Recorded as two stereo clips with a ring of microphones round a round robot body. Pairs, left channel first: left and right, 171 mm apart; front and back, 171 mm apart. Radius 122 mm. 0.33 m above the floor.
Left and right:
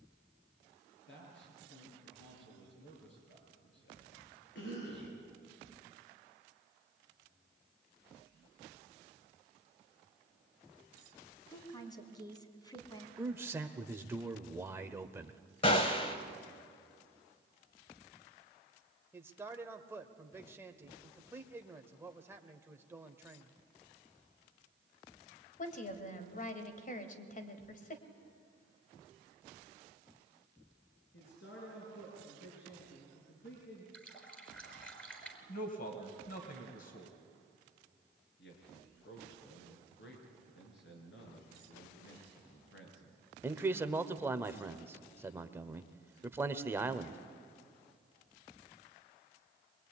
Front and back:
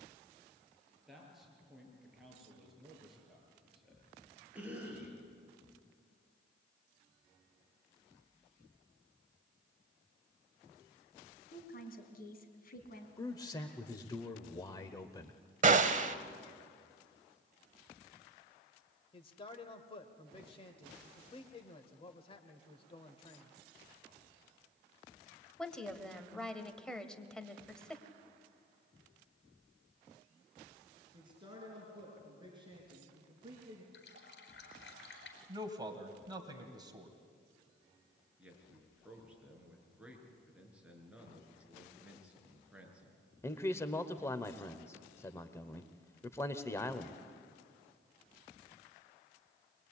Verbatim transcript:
That's when the council was nervous about it, he said. What kinds of geese frequent... Scrooge sat with his door wide open. He'd started on foot from Big Shanty in complete ignorance of what was happening to his stolen train. Twenty of them ride in a carriage intended for six. He'd started on foot from Big Shanty in complete ignorance. No, Father, nothing of the sort. Yet he approached them with great confidence, and none of them were convinced of Cranston. Increase and multiply, my friends, said Montgomery. Replenish the island.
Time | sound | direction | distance
1.1 | a man speaking | 90° left | 8 m
4.5 | a cough | 100° left | 8.5 m
11.5 | a woman speaking | 25° left | 3 m
13.2 | a man speaking | 35° right | 0.9 m
15.6 | a gunshot | 150° left | 1.2 m
19.1 | a man speaking | 25° right | 1.2 m
25.6 | a woman speaking | 85° left | 1.9 m
31.1 | a man speaking | 120° left | 5 m
33.9 | a running tap | 10° left | 4.5 m
35.5 | a man speaking | 120° left | 2.5 m
38.4 | a man speaking | 95° left | 6 m
43.4 | a man speaking | 40° right | 1.0 m